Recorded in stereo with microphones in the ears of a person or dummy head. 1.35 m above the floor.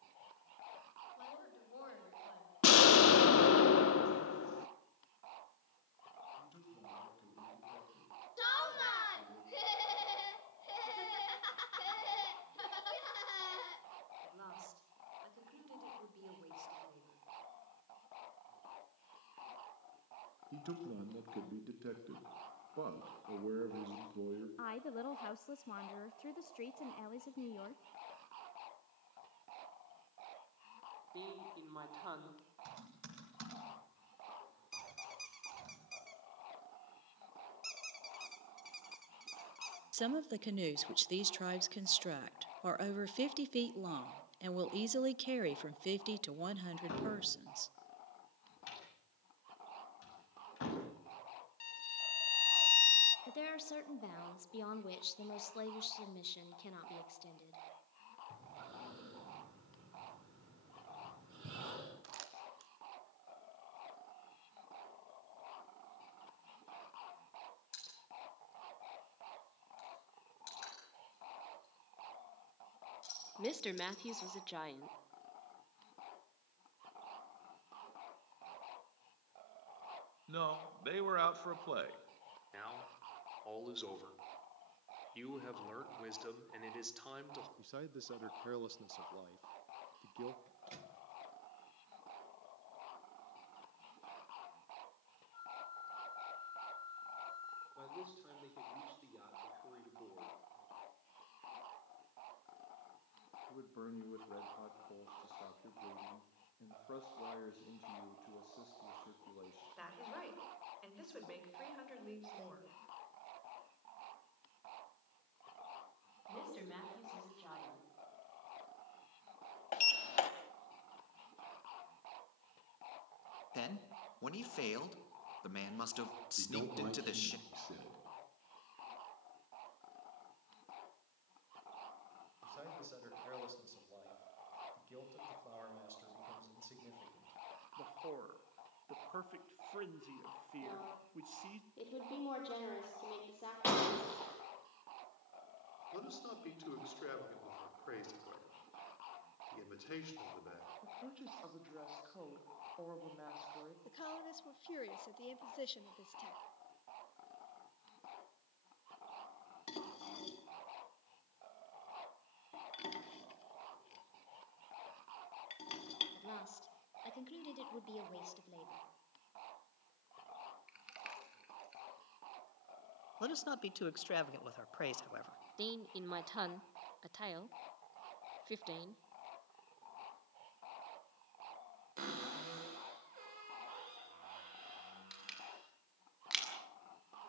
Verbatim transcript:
At last, I concluded it would be a waste of labour. He took none that could be detected, but, aware of his employer, I, the little houseless wanderer through the streets and alleys of New York, being in my tongue, some of the canoes which these tribes construct are over fifty feet long and will easily carry from fifty to one hundred persons. But there are certain bounds beyond which the most slavish submission cannot be extended. Mister Matthews was a giant. No, they were out for a play. Now, all is over. You have learnt wisdom, and it is time to... Beside this utter carelessness of life, the guilt... By this time they had reached the yacht and hurried aboard. It would burn you with red-hot coals to stop your bleeding, and thrust wires into you to assist your circulation. That is right, and this would make three hundred leagues more. Mister Matthews is a giant. Then, when he failed, the man must have sneaked into the ship. Beside this utter carelessness of life, the guilt of the flower master becomes insignificant. The horror, the perfect frenzy of fear, no. which sees... It would be more generous to make the sacrifice. Let us not be too extravagant with our praise, however. The invitation of the band, the purchase of a dress coat, or of a masquerade. The colonists were furious at the imposition of this tax. At last, I concluded it would be a waste of labor. Let us not be too extravagant with our praise, however. fifteen in my ton, a tael. Fifteen.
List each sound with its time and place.
1.2 s a woman speaking: 85° left, 6 m
2.6 s an explosion: 90° left, 0.8 m
6.4 s a man speaking: 25° left (ahead or behind), 7 m
8.4 s laughter: 25° left (ahead or behind), 0.9 m
14.2 s a woman speaking: 85° right, 4 m
20.5 s a man speaking: 70° right (ahead or behind), 1.8 m
24.6 s a woman speaking: 40° left (ahead or behind), 0.6 m
31.1 s a woman speaking: 30° right (ahead or behind), 3.5 m
32.6 s typing on a keyboard: 60° right (ahead or behind), 6.5 m
34.7 s a squeak: 5° left (ahead or behind), 2.0 m
39.9 s a woman speaking: 35° right (ahead or behind), 0.8 m
46.9 s a cupboard door: 85° left, 7.5 m
51.6 s a violin: 55° left (ahead or behind), 0.9 m
53.3 s a woman speaking: 65° left (ahead or behind), 1.8 m
58.3 s breathing: 80° right, 9 m
62.0 s crumpling: 75° right (ahead or behind), 2 m
67.7 s a pop: 60° left (ahead or behind), 7.5 m
73.4 s a woman speaking: 5° left (ahead or behind), 1.2 m
80.3 s a man speaking: 65° right (ahead or behind), 1.3 m
82.5 s a man speaking: 5° left (ahead or behind), 3 m
87.6 s a man speaking: 65° right (ahead or behind), 0.6 m
90.5 s a microwave: 35° right (ahead or behind), 1.8 m
95.3 s a flute: 20° left (ahead or behind), 1.6 m
97.8 s a man speaking: centre (ahead or behind), 3.5 m
103.5 s a man speaking: 55° left (ahead or behind), 2.5 m
109.8 s a woman speaking: 5° right (ahead or behind), 7.5 m
116.3 s a woman speaking: centre (ahead or behind), 9 m
119.7 s a sliding door: 50° left (ahead or behind), 2.0 m
123.5 s a man speaking: 85° left, 1.9 m
126.4 s a man speaking: 80° right, 4 m
132.4 s a man speaking: 10° right (ahead or behind), 7 m
137.8 s a man speaking: 45° right (ahead or behind), 1.6 m
140.6 s a woman speaking: 40° left (ahead or behind), 4 m
143.6 s breaking glass: 5° left (ahead or behind), 8.5 m
145.9 s a man speaking: 65° left (ahead or behind), 4 m
150.8 s a woman speaking: 10° right (ahead or behind), 3 m
153.8 s a woman speaking: 35° left (ahead or behind), 1.2 m
159.7 s dishes clattering: 45° left (ahead or behind), 1.8 m
166.1 s a woman speaking: 45° left (ahead or behind), 2 m
170.7 s a rattle: 10° right (ahead or behind), 4 m
173.2 s a man speaking: 80° left, 0.8 m
175.6 s a woman speaking: 15° right (ahead or behind), 0.6 m
182.0 s a cupboard door: 50° right (ahead or behind), 5.5 m
185.1 s crushing: 5° left (ahead or behind), 7 m